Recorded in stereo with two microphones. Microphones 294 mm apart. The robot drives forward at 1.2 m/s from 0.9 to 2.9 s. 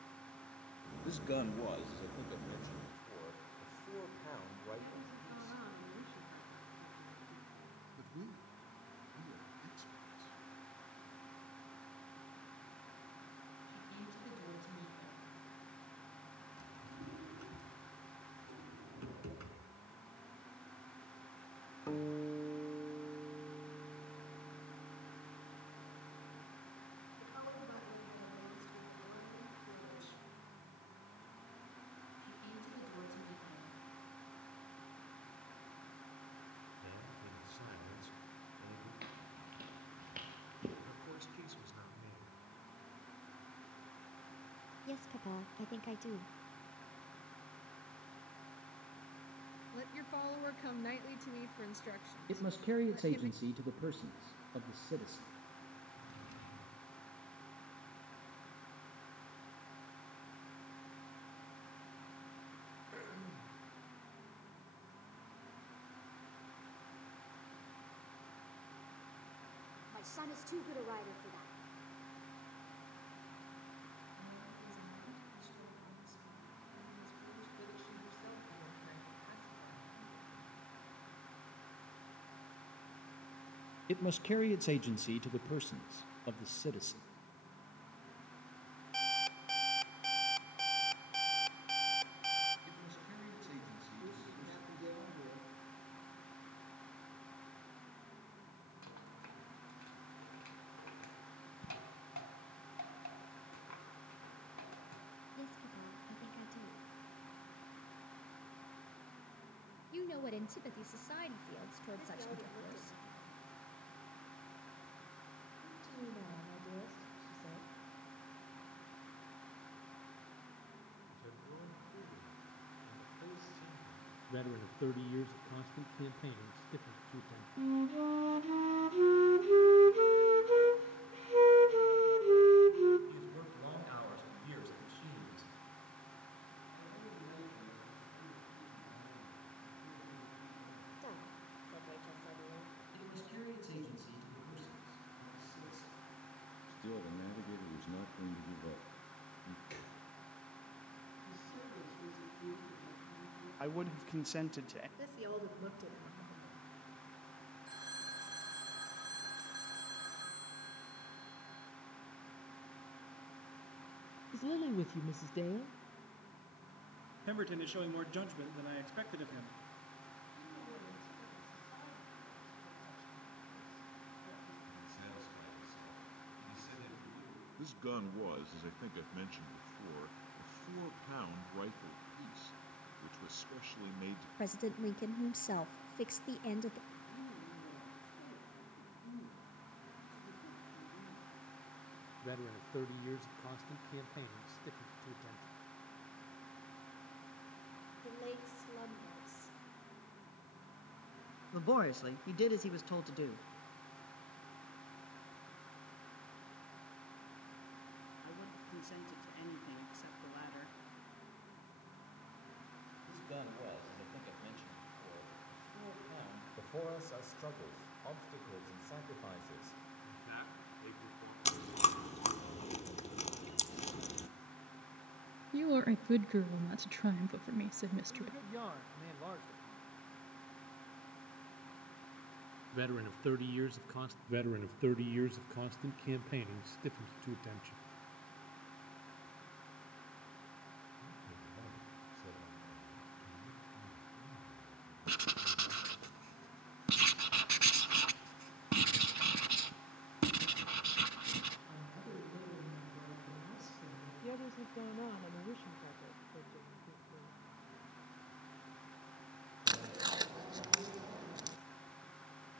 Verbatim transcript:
This gun was, as I think I've mentioned before, a four-pound rifle piece. But we, we are experts. He came to the door to meet them. The color button belongs to Brian Roach. He came to the door to meet them. Then came the silence, and a group. But of course, peace was not made. Yes, Papa, I think I do. Let your follower come nightly to me for instructions. It must carry its Let agency to the persons of the citizen. My son is too good a rider for that. Now he is a knight who strode on his feet, and he has urged that it should yourself begin trying to pacify Heinrich. It must carry its agency to the persons of the citizen. It must carry its agency to the person. Captain De Andrea. Yes, Papa, I think I do. You know what antipathy society feels towards such intercourse. Come to me now, my dearest, she said. It had grown cooler, and the place seemed happy. Veteran of thirty years of constant campaigning stiffened to attention. He has worked long hours for years at machines. I only mention that it's only feet behind me, four hundred feet down. Don't, said Rachel suddenly. It must carry its agency to the persons of the citizen. Still, the navigator was not going to give up. He... The servants disapproved of my coming here. I would have consented to it. Missy Alden looked at him a moment. Is Lily with you, Missus Dale? Pemberton is showing more judgment than I expected of him. You know what antipathy society feels towards such intercourse. But was being satisfied himself. He descended to Lou. This gun was, as I think I've mentioned before, a four-pound rifle piece, which was specially made to... President Lincoln himself fixed the end of the... You may say it from the beginning. It is a good idea. Veteran of thirty years of constant campaigning stiffened to attention. The lake slumbers. Laboriously, he did as he was told to do. I would have consented to anything except the latter. This gun was, as I think I've mentioned before, a four-pound... Before us are struggles, obstacles, and sacrifices. In fact, they perform... You are a good girl not to triumph over me, said Mister It was a good yarn, and they enlarged upon it. Veteran of thirty years of constant... Veteran of thirty years of constant campaigning stiffened to attention. What I like, said my mother, to look in keyhole of Another little member of the mouse family. The others have gone on on the wishing carpet, said Jane truthfully.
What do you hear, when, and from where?
1.1 s a man speaking: 50° left (ahead or behind), 0.7 m; by 5.6 s 10° left (ahead or behind), 2.5 m
4.8 s a woman speaking: 70° right (ahead or behind), 1.9 m
8.0 s a man speaking: 55° right (ahead or behind), 1.3 m
13.7 s a woman speaking: 40° left (ahead or behind), 7 m
16.6 s a drawer: 85° right, 5 m
21.9 s a guitar: 10° left (ahead or behind), 3.5 m
27.2 s a woman speaking: 80° left, 5 m
32.2 s a woman speaking: 85° left, 9.5 m
36.8 s a man speaking: 80° right, 3 m
39.0 s footsteps: 35° right (ahead or behind), 4 m; by 40.8 s 25° right (ahead or behind), 5 m
40.9 s a man speaking: 65° right (ahead or behind), 2.5 m
44.9 s a woman speaking: 25° left (ahead or behind), 0.6 m
49.7 s a woman speaking: 35° left (ahead or behind), 0.5 m
52.3 s a man speaking: 40° right (ahead or behind), 1.1 m
55.9 s a drawer: 75° left (ahead or behind), 1.9 m
62.9 s throat clearing: 5° right (ahead or behind), 3.5 m
69.9 s a woman speaking: 10° right (ahead or behind), 2 m
74.2 s a woman speaking: 70° right (ahead or behind), 5 m
77.6 s a woman speaking: 45° left (ahead or behind), 4.5 m
83.9 s a man speaking: 25° left (ahead or behind), 0.8 m
88.9 s an alarm clock: centre (ahead or behind), 0.9 m
92.7 s a man speaking: 40° right (ahead or behind), 6.5 m
94.0 s a woman speaking: 60° right (ahead or behind), 3 m
98.8 s a rattle: 85° left, 3 m
105.4 s a woman speaking: 45° left (ahead or behind), 2 m
109.9 s a woman speaking: 30° left (ahead or behind), 0.9 m
112.0 s a woman speaking: 30° left (ahead or behind), 2.5 m
115.6 s a woman speaking: 15° left (ahead or behind), 3 m
121.1 s a man speaking: 60° left (ahead or behind), 3.5 m
124.3 s a man speaking: 50° left (ahead or behind), 0.9 m
127.6 s a flute: 20° right (ahead or behind), 1.1 m
133.1 s a man speaking: 55° right (ahead or behind), 6 m
136.7 s a man speaking: 55° left (ahead or behind), 5 m
141.0 s a woman speaking: 20° left (ahead or behind), 3.5 m
142.9 s a man speaking: 55° left (ahead or behind), 8.5 m
146.7 s a man speaking: 50° left (ahead or behind), 1.5 m
149.7 s a gunshot: 40° left (ahead or behind), 3 m
151.3 s a woman speaking: 45° left (ahead or behind), 7.5 m
153.6 s a man speaking: centre (ahead or behind), 1.1 m
155.0 s a woman speaking: 50° right (ahead or behind), 3 m
157.7 s a phone ringing: 15° right (ahead or behind), 3.5 m
164.3 s a woman speaking: 25° left (ahead or behind), 0.6 m
167.3 s a man speaking: 55° right (ahead or behind), 1.5 m
170.3 s a woman speaking: 15° left (ahead or behind), 6.5 m
174.7 s a man speaking: 75° right (ahead or behind), 6.5 m
177.6 s a man speaking: 65° right (ahead or behind), 0.8 m
184.4 s a woman speaking: 30° left (ahead or behind), 0.5 m
186.9 s a woman speaking: 55° left (ahead or behind), 2.5 m
192.2 s a man speaking: 10° left (ahead or behind), 0.7 m
198.0 s a woman speaking: 25° left (ahead or behind), 3 m
201.5 s a man speaking: 65° left (ahead or behind), 0.6 m
208.2 s a man speaking: 50° left (ahead or behind), 1.3 m
213.1 s a man speaking: 25° right (ahead or behind), 5 m
216.6 s a man speaking: 10° left (ahead or behind), 3.5 m
220.0 s a man speaking: 70° left (ahead or behind), 2.5 m
221.4 s chewing: 25° left (ahead or behind), 1.0 m
225.5 s a woman speaking: 35° right (ahead or behind), 0.7 m
228.1 s a man speaking: 5° right (ahead or behind), 1.1 m
232.7 s a man speaking: 60° right (ahead or behind), 0.6 m
234.3 s a man speaking: 30° right (ahead or behind), 0.6 m
241.0 s a man speaking: 25° right (ahead or behind), 4 m
245.1 s writing: 75° right (ahead or behind), 0.6 m
251.7 s a woman speaking: 10° right (ahead or behind), 9 m
254.2 s a woman speaking: 25° left (ahead or behind), 1.2 m
259.7 s tape being pulled: 15° right (ahead or behind), 0.7 m